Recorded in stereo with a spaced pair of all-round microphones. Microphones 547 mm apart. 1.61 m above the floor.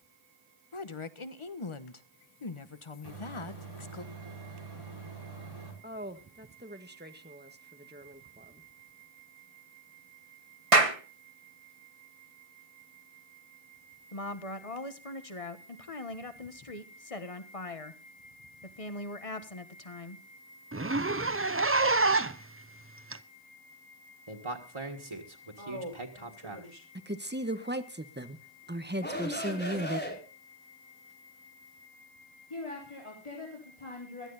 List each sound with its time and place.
0.7 s a woman speaking: 60° left (ahead or behind), 1.1 m
3.0 s a microwave: 45° right (ahead or behind), 4.5 m
5.8 s a woman speaking: 20° right (ahead or behind), 1.5 m
10.7 s a clap: 75° right (ahead or behind), 1.6 m
14.1 s a woman speaking: 85° left, 1.5 m
20.7 s a zipper: 25° right (ahead or behind), 0.6 m
24.3 s a man speaking: 60° right (ahead or behind), 1.8 m
25.6 s a woman speaking: 65° right (ahead or behind), 5.5 m
26.9 s a woman speaking: 20° right (ahead or behind), 1.1 m
29.0 s a shout: 20° left (ahead or behind), 4.5 m
32.5 s a woman speaking: 65° left (ahead or behind), 4 m